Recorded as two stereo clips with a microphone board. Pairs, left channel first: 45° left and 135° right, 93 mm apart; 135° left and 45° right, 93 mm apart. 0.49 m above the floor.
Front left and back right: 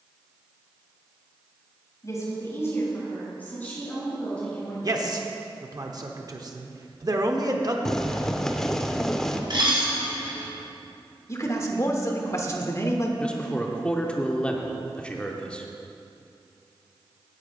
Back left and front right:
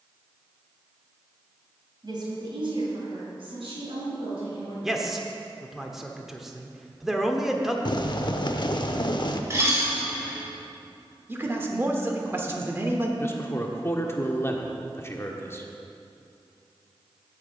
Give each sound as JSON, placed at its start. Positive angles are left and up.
{"t": 2.0, "sound": "a woman speaking", "azimuth_deg": -5, "distance_m": 2.5}
{"t": 4.8, "sound": "a man speaking", "azimuth_deg": -130, "distance_m": 1.0}
{"t": 7.8, "sound": "boiling", "azimuth_deg": 125, "distance_m": 0.6}
{"t": 9.5, "sound": "dishes clattering", "azimuth_deg": -105, "distance_m": 2.5}
{"t": 11.3, "sound": "a man speaking", "azimuth_deg": 10, "distance_m": 1.1}
{"t": 13.2, "sound": "a man speaking", "azimuth_deg": 110, "distance_m": 0.9}